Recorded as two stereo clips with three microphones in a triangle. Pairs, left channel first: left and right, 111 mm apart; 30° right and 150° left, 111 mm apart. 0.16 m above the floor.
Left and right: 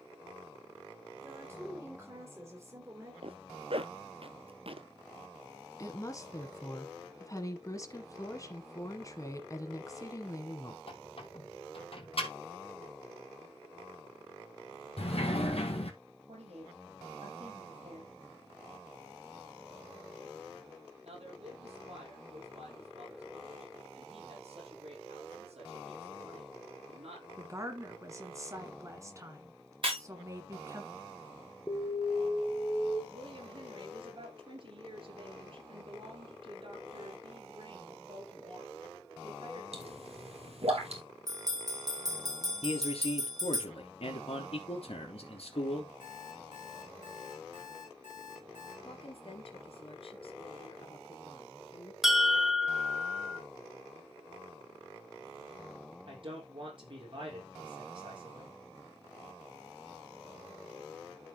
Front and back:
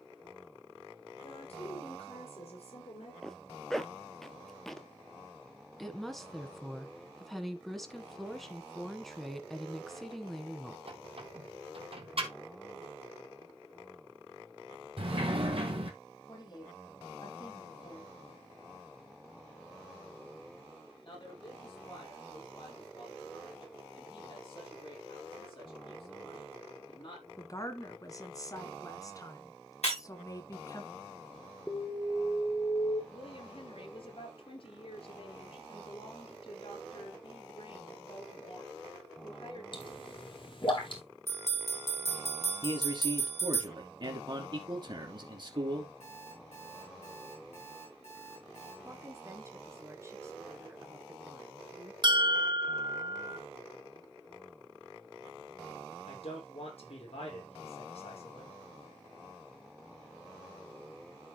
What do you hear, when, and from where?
1.2 s a woman speaking: 30° right, 4 m
3.2 s a zipper: 115° right, 0.8 m
5.8 s a woman speaking: 55° left, 1.4 m
10.9 s a squeak: 120° left, 2 m
15.0 s a sliding door: 115° left, 2.5 m
16.3 s a woman speaking: 75° right, 5.5 m
21.0 s a man speaking: 70° right, 5 m
27.4 s a woman speaking: 55° right, 1.6 m
29.8 s breaking glass: 50° right, 5.5 m
31.7 s an alarm: 35° left, 1.1 m
33.1 s a woman speaking: 55° right, 2.5 m
39.7 s a pop: 70° right, 3 m
41.3 s a bell: 35° right, 3.5 m
42.6 s a man speaking: 110° left, 3 m
46.0 s an alarm clock: 45° right, 7.5 m
48.9 s a woman speaking: 90° left, 2 m
52.0 s a bell: 175° right, 0.7 m
56.1 s a man speaking: 50° right, 5.5 m